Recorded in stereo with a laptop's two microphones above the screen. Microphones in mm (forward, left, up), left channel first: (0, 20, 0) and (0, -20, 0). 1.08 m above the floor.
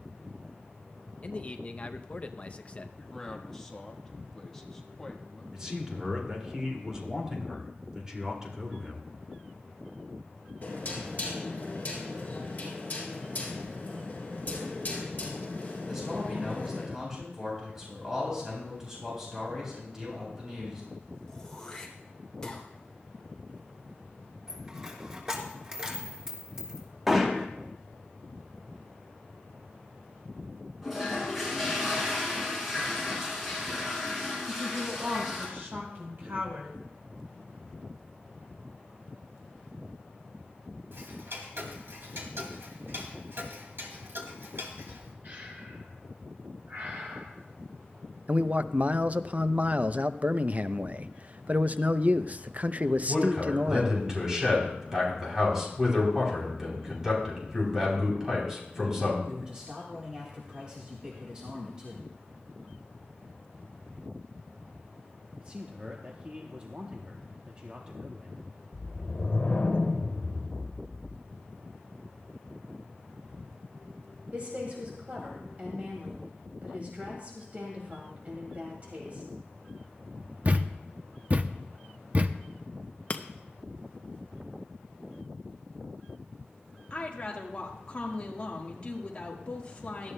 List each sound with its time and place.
1.2 s a man speaking: 30° left (ahead or behind), 0.6 m
3.0 s a man speaking: 10° left (ahead or behind), 1.3 m
5.5 s a man speaking: 15° right (ahead or behind), 2.5 m
10.6 s knocking: 40° left (ahead or behind), 3.5 m
15.9 s a man speaking: 10° right (ahead or behind), 4 m
21.3 s throat clearing: 20° left (ahead or behind), 1.6 m
24.5 s a dropped coin: 25° right (ahead or behind), 3.5 m
27.1 s hammering: 5° right (ahead or behind), 1.1 m
30.8 s a toilet flushing: centre (ahead or behind), 4 m
34.5 s a woman speaking: 60° right (ahead or behind), 4 m
40.9 s ticking: 70° right (ahead or behind), 2 m
45.2 s breathing: 55° right (ahead or behind), 4.5 m
48.3 s a man speaking: 40° right (ahead or behind), 0.6 m
53.1 s a man speaking: 15° right (ahead or behind), 3.5 m
59.2 s a man speaking: 25° right (ahead or behind), 1.4 m
65.4 s a man speaking: 30° right (ahead or behind), 0.8 m
68.7 s a whoosh: 30° left (ahead or behind), 1.4 m
74.3 s a woman speaking: 40° right (ahead or behind), 2 m
80.5 s a thud: 40° right (ahead or behind), 0.6 m
83.1 s breaking glass: 40° left (ahead or behind), 0.6 m
86.9 s a woman speaking: 30° left (ahead or behind), 1.5 m